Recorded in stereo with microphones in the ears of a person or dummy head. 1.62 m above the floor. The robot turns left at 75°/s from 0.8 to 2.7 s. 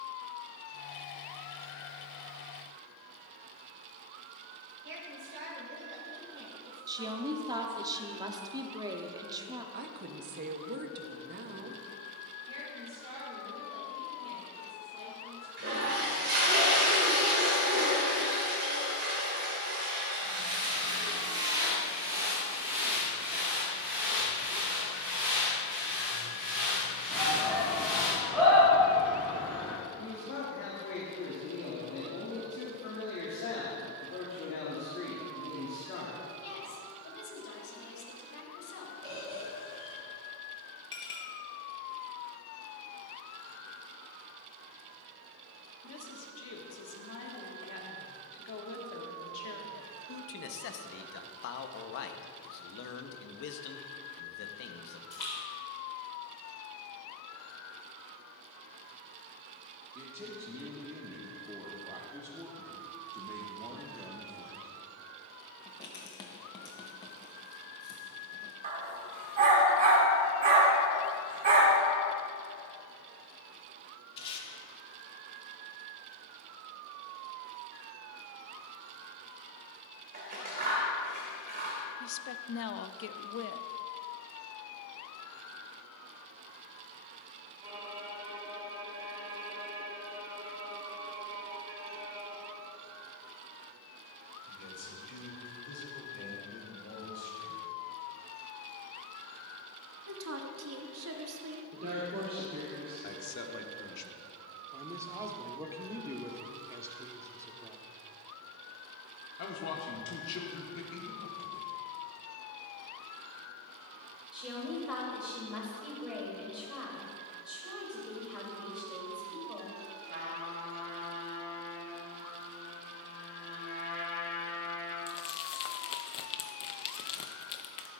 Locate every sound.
4.8 s a woman speaking: 65° right (ahead or behind), 2.5 m
6.9 s a woman speaking: 20° right (ahead or behind), 0.9 m
9.7 s a woman speaking: 60° right (ahead or behind), 0.9 m
12.5 s a woman speaking: 30° right (ahead or behind), 3.5 m
15.6 s a toilet flushing: 50° right (ahead or behind), 2.5 m
20.2 s footsteps: 35° right (ahead or behind), 1.9 m; by 28.1 s centre (ahead or behind), 10 m
27.1 s a shout: centre (ahead or behind), 4 m
30.0 s a man speaking: 60° left (ahead or behind), 2 m
36.4 s a woman speaking: 80° left, 3.5 m
39.0 s a bird: 30° right (ahead or behind), 3.5 m
40.9 s a clink: 15° left (ahead or behind), 0.9 m
45.8 s a woman speaking: 70° left (ahead or behind), 1.8 m
50.1 s a man speaking: 60° left (ahead or behind), 0.9 m
55.1 s a splash: 15° left (ahead or behind), 1.5 m
60.0 s a man speaking: 15° right (ahead or behind), 1.6 m
65.7 s writing: 15° left (ahead or behind), 0.8 m
68.6 s a dog barking: 45° right (ahead or behind), 1.9 m
74.2 s tape being pulled: 30° left (ahead or behind), 1.9 m
80.1 s scissors: 45° right (ahead or behind), 2 m
82.0 s a woman speaking: 75° left (ahead or behind), 0.6 m
87.6 s a violin: 30° right (ahead or behind), 1.5 m
94.5 s a man speaking: 65° left (ahead or behind), 3 m
100.1 s a woman speaking: 75° right (ahead or behind), 1.2 m
101.7 s a woman speaking: 40° right (ahead or behind), 1.1 m
103.0 s a man speaking: 60° left (ahead or behind), 1.1 m
104.7 s a man speaking: 15° right (ahead or behind), 1.0 m
109.4 s a man speaking: 75° left (ahead or behind), 1.1 m
114.3 s a woman speaking: centre (ahead or behind), 3 m
120.0 s a trumpet: 50° right (ahead or behind), 3 m
125.1 s crumpling: 25° left (ahead or behind), 0.5 m